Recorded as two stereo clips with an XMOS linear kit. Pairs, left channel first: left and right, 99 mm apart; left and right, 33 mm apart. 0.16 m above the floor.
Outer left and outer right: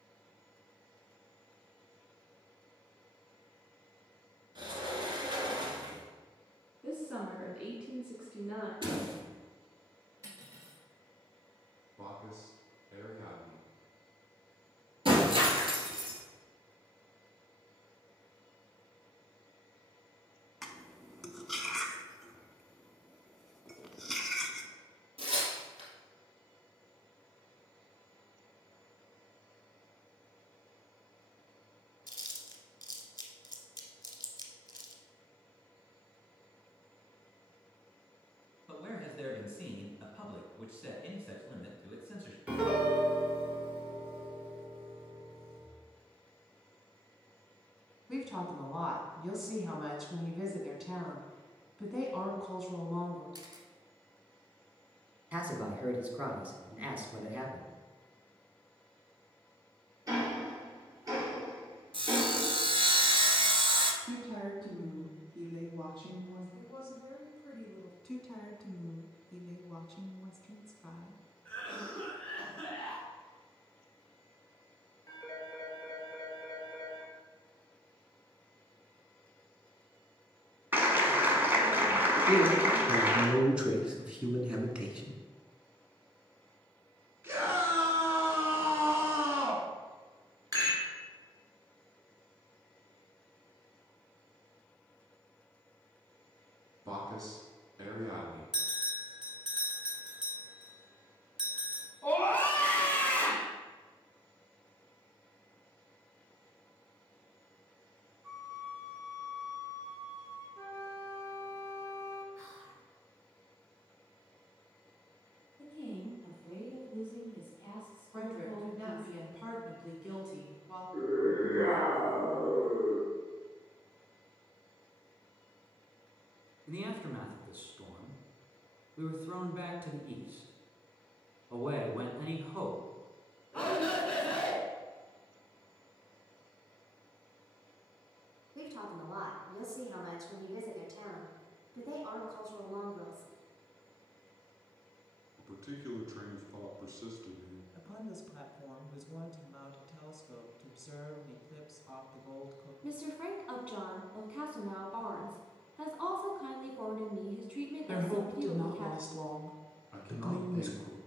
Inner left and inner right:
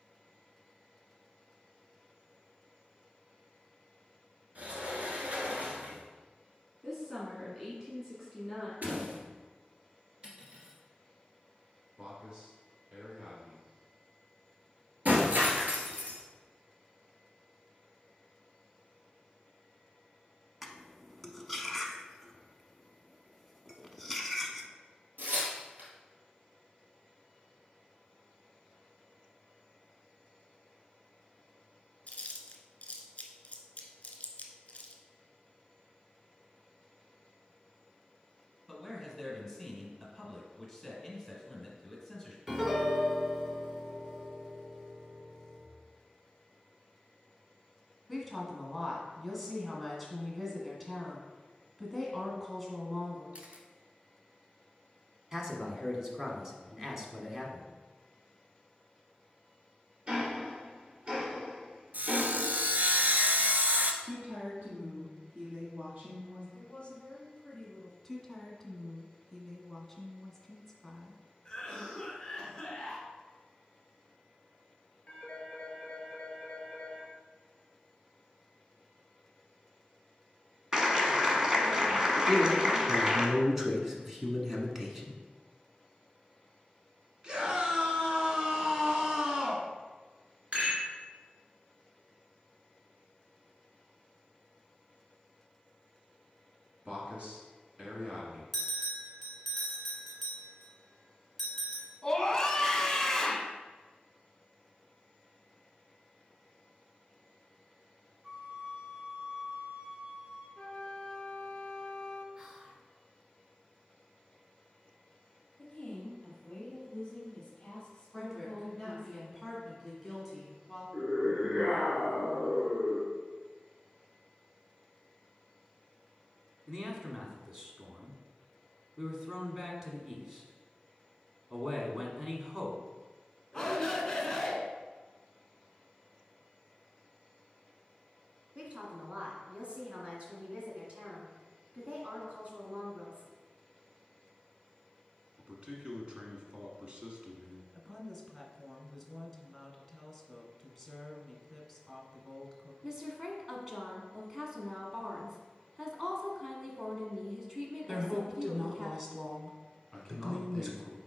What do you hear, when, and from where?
4.5 s a sliding door: 50° right (ahead or behind), 1.3 m
6.8 s a woman speaking: 10° right (ahead or behind), 1.3 m
8.8 s a door slam: 55° right (ahead or behind), 1.5 m
10.2 s cutlery clinking: 30° right (ahead or behind), 1.4 m
12.0 s a man speaking: 30° right (ahead or behind), 1.9 m
15.1 s breaking glass: 65° right (ahead or behind), 1.5 m
20.6 s cutlery clinking: centre (ahead or behind), 0.6 m
25.2 s tearing paper: 70° right (ahead or behind), 2 m
32.1 s chewing: 40° left (ahead or behind), 1.0 m
38.7 s a man speaking: 5° right (ahead or behind), 1.7 m
42.5 s a piano: 15° right (ahead or behind), 1.5 m
48.1 s a woman speaking: centre (ahead or behind), 1.5 m
53.3 s a camera shutter: 45° right (ahead or behind), 0.8 m
55.3 s a man speaking: 15° right (ahead or behind), 1.1 m
60.1 s ticking: 35° right (ahead or behind), 2.5 m
61.9 s sawing: 65° right (ahead or behind), 0.7 m
64.0 s a woman speaking: 50° right (ahead or behind), 2 m
66.5 s a woman speaking: 25° left (ahead or behind), 1.8 m
68.0 s a woman speaking: 5° left (ahead or behind), 1.3 m
71.5 s a cough: 10° left (ahead or behind), 2 m
75.1 s a phone ringing: 35° left (ahead or behind), 2.5 m
80.7 s a clap: 20° right (ahead or behind), 0.9 m
82.3 s a man speaking: 10° right (ahead or behind), 1.2 m
87.2 s a scream: 25° right (ahead or behind), 1.3 m
90.5 s a rattle: 40° right (ahead or behind), 2 m
96.8 s a man speaking: 35° right (ahead or behind), 1.8 m
98.5 s a bell: 5° right (ahead or behind), 2.0 m
102.0 s a scream: 15° left (ahead or behind), 1.1 m
108.2 s a flute: 35° right (ahead or behind), 2.5 m
110.6 s a flute: 30° left (ahead or behind), 0.6 m
112.3 s whispering: 25° right (ahead or behind), 2.5 m
115.6 s a woman speaking: 20° left (ahead or behind), 2 m
118.1 s a woman speaking: 10° right (ahead or behind), 1.3 m
120.9 s a scream: 35° right (ahead or behind), 1.5 m
126.7 s a man speaking: 20° right (ahead or behind), 1.0 m
133.5 s a shout: 10° left (ahead or behind), 1.6 m
138.6 s a woman speaking: 35° right (ahead or behind), 1.7 m
145.4 s a man speaking: 35° right (ahead or behind), 1.2 m
147.7 s a woman speaking: centre (ahead or behind), 1.2 m
152.8 s a woman speaking: 15° right (ahead or behind), 1.2 m
157.9 s a woman speaking: 15° right (ahead or behind), 1.3 m
159.9 s a man speaking: 20° left (ahead or behind), 1.7 m